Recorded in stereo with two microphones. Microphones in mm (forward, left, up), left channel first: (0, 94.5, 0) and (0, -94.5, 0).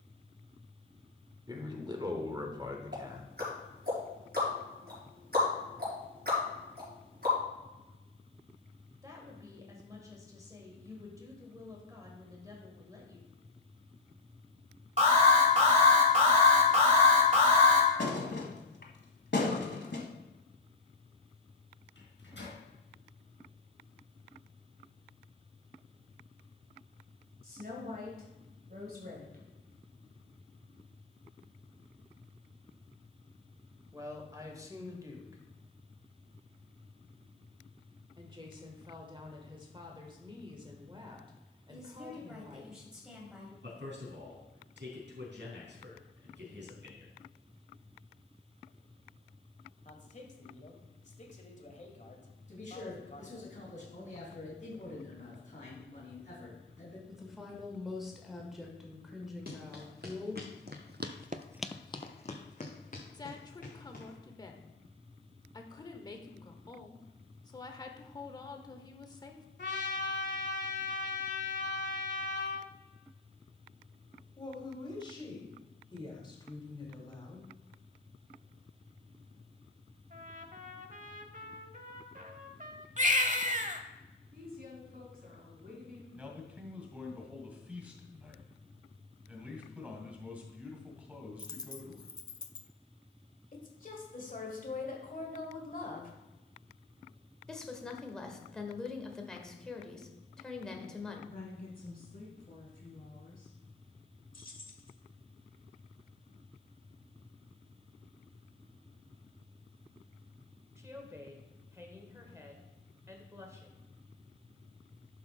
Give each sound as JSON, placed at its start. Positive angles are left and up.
{"t": 1.5, "sound": "a man speaking", "side_deg": -20, "distance_m": 1.0}
{"t": 2.9, "sound": "ticking", "side_deg": -55, "distance_m": 4.0}
{"t": 9.0, "sound": "a woman speaking", "side_deg": -20, "distance_m": 2.0}
{"t": 15.0, "sound": "an alarm", "side_deg": -40, "distance_m": 1.8}
{"t": 18.0, "sound": "a thud", "side_deg": 65, "distance_m": 1.3}
{"t": 21.9, "sound": "a microwave", "side_deg": 80, "distance_m": 3.5}
{"t": 27.4, "sound": "a woman speaking", "side_deg": -55, "distance_m": 1.9}
{"t": 33.9, "sound": "a man speaking", "side_deg": -20, "distance_m": 1.4}
{"t": 38.2, "sound": "a woman speaking", "side_deg": -25, "distance_m": 1.2}
{"t": 41.7, "sound": "a woman speaking", "side_deg": -5, "distance_m": 2.5}
{"t": 43.6, "sound": "a man speaking", "side_deg": -75, "distance_m": 4.0}
{"t": 49.9, "sound": "a man speaking", "side_deg": 40, "distance_m": 1.7}
{"t": 52.5, "sound": "a man speaking", "side_deg": 40, "distance_m": 4.0}
{"t": 57.1, "sound": "a woman speaking", "side_deg": 0, "distance_m": 1.7}
{"t": 59.5, "sound": "running footsteps", "side_deg": -55, "distance_m": 3.0}
{"t": 63.1, "sound": "a woman speaking", "side_deg": 20, "distance_m": 0.9}
{"t": 69.6, "sound": "a trumpet", "side_deg": 65, "distance_m": 0.9}
{"t": 74.4, "sound": "a woman speaking", "side_deg": 25, "distance_m": 1.6}
{"t": 80.1, "sound": "a trumpet", "side_deg": -45, "distance_m": 0.7}
{"t": 83.0, "sound": "a baby crying", "side_deg": -40, "distance_m": 0.7}
{"t": 84.3, "sound": "a woman speaking", "side_deg": -55, "distance_m": 4.0}
{"t": 86.2, "sound": "a man speaking", "side_deg": -10, "distance_m": 2.0}
{"t": 91.4, "sound": "a dropped coin", "side_deg": 20, "distance_m": 0.6}
{"t": 93.5, "sound": "a woman speaking", "side_deg": 45, "distance_m": 1.8}
{"t": 97.5, "sound": "a woman speaking", "side_deg": 5, "distance_m": 1.2}
{"t": 101.3, "sound": "a woman speaking", "side_deg": 50, "distance_m": 3.5}
{"t": 104.3, "sound": "keys jangling", "side_deg": 50, "distance_m": 1.0}
{"t": 110.8, "sound": "a woman speaking", "side_deg": -15, "distance_m": 1.3}